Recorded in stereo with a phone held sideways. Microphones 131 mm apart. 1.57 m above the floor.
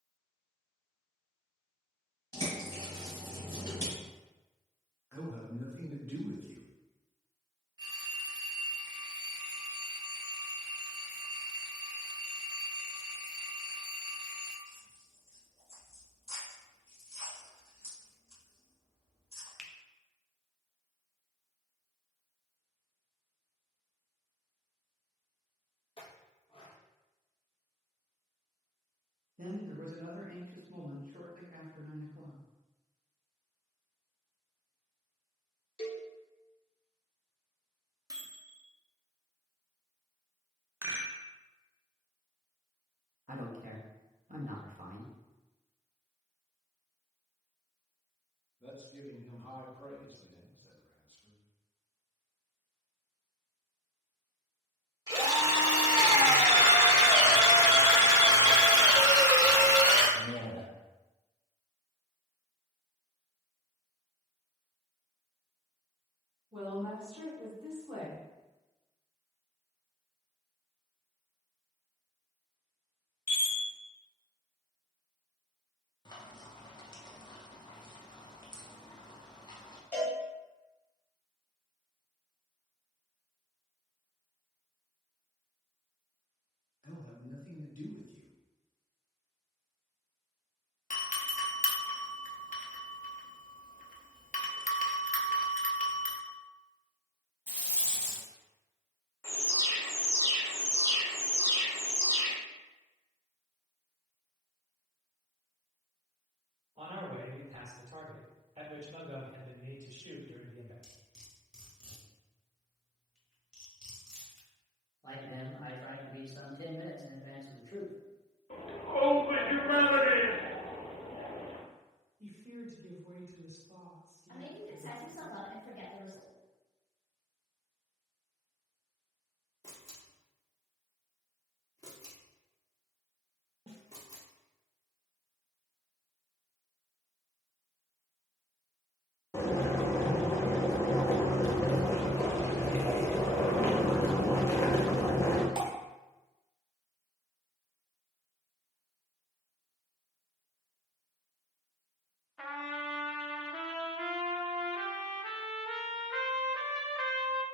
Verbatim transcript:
I'll have nothing to do with you. Then there was another anxious moment shortly after nine o'clock. I don't care. I'm not refined. That's giving him high praise, then, said Ransford. Well, Master, it was this way. I'll have nothing to do with you. On our way, we passed the target, at which my gun had been made to shoot during the event. Like them, I tried to be some ten minutes in advance of the troop. Oh, the humanity! He feared to give way to his thoughts. I think he could set himself up and forget the result.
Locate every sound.
2.3 s a bird: 25° left (ahead or behind), 2.0 m
5.1 s a man speaking: 15° right (ahead or behind), 1.5 m
7.8 s a phone ringing: 30° right (ahead or behind), 0.6 m
14.7 s tearing paper: 45° right (ahead or behind), 1.9 m
19.6 s a finger snap: 5° left (ahead or behind), 0.5 m
26.0 s a clink: 45° left (ahead or behind), 1.0 m
29.4 s a man speaking: 80° right, 1.1 m
35.8 s a cowbell: 45° left (ahead or behind), 0.8 m
38.1 s a microwave: 30° right (ahead or behind), 0.6 m
40.8 s a rattle: 15° right (ahead or behind), 0.6 m
43.3 s a man speaking: 70° right (ahead or behind), 0.8 m
48.6 s a man speaking: 15° left (ahead or behind), 1.2 m
55.1 s a drill: 30° right (ahead or behind), 2.0 m
60.1 s a man speaking: 40° left (ahead or behind), 0.6 m
66.5 s a woman speaking: 40° right (ahead or behind), 1.7 m
73.3 s a chime: 20° right (ahead or behind), 1.4 m
76.0 s frying: 35° left (ahead or behind), 0.7 m
79.9 s a cowbell: 15° left (ahead or behind), 1.7 m
86.8 s a man speaking: 80° left, 1.1 m
90.9 s a doorbell: 75° left (ahead or behind), 0.6 m
97.5 s a rattle: 20° right (ahead or behind), 1.7 m
99.2 s an alarm: 20° left (ahead or behind), 1.2 m
106.8 s a man speaking: 60° right (ahead or behind), 1.5 m
110.8 s cutlery clinking: 10° right (ahead or behind), 1.1 m
115.0 s a man speaking: 30° left (ahead or behind), 1.6 m
118.5 s a shout: 70° left (ahead or behind), 1.0 m
122.2 s a woman speaking: 55° right (ahead or behind), 1.1 m
124.3 s a woman speaking: 85° left, 1.2 m
129.6 s a camera shutter: 25° left (ahead or behind), 1.4 m
133.7 s a snare drum: 50° right (ahead or behind), 0.7 m
139.3 s boiling: 20° left (ahead or behind), 0.7 m
145.6 s dripping: 35° right (ahead or behind), 0.6 m
152.4 s a trumpet: 5° right (ahead or behind), 0.5 m